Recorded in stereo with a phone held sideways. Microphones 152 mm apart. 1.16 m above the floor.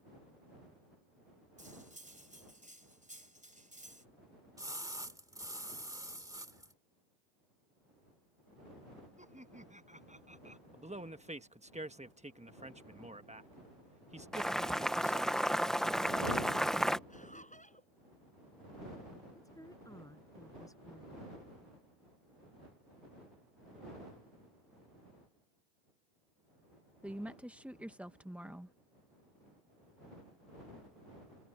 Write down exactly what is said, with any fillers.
The blow in the face could scarcely have taken the Frenchman more aback. He stood... It's very odd, thought Miss Cornelia. So you meant to shoot yourself tomorrow.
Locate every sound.
1.6 s cutlery clinking: 55° right (ahead or behind)
4.6 s a splash: 20° right (ahead or behind)
9.2 s laughter: 50° right (ahead or behind)
10.7 s a man speaking: 50° right (ahead or behind)
14.3 s boiling: 5° left (ahead or behind)
17.1 s laughter: 55° left (ahead or behind)
19.4 s a woman speaking: 20° left (ahead or behind)
27.0 s a woman speaking: 10° right (ahead or behind)